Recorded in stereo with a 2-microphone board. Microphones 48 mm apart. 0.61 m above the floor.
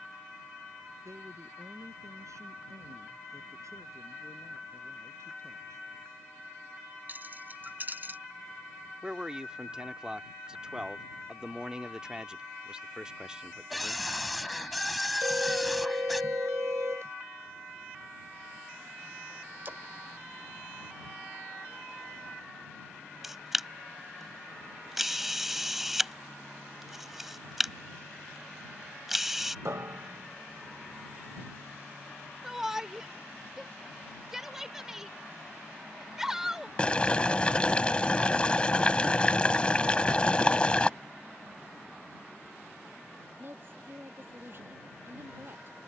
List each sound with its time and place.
1.0 s a woman speaking: 85° right; by 5.9 s 80° right
7.1 s keys jangling: 40° right (ahead or behind)
9.0 s a man speaking: 15° right (ahead or behind)
13.7 s a scream: centre (ahead or behind)
15.2 s a phone ringing: 75° right (ahead or behind)
19.6 s a splash: 45° right (ahead or behind)
23.2 s a camera shutter: 5° right (ahead or behind)
29.6 s a piano: 70° right (ahead or behind)
32.4 s a shout: 10° right (ahead or behind)
36.8 s boiling: 25° left (ahead or behind)
43.4 s a woman speaking: 45° right (ahead or behind)